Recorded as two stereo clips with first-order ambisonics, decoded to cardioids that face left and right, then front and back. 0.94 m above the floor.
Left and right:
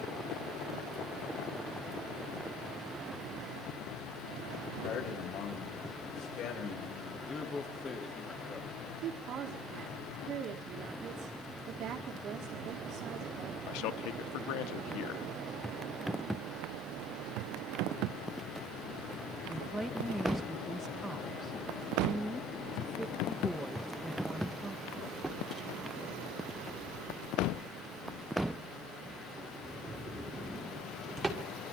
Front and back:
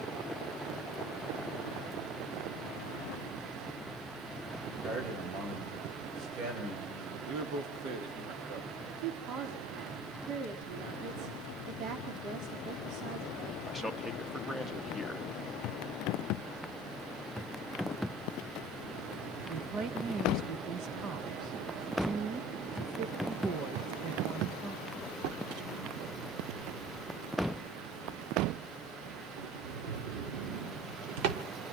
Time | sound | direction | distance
4.7 | a man speaking | 135° left | 5 m
7.3 | a man speaking | 155° left | 2 m
9.0 | a woman speaking | 140° right | 2 m
13.7 | a man speaking | 95° left | 1.1 m
19.5 | a woman speaking | 175° right | 1.0 m
25.2 | a drawer | 175° right | 1.7 m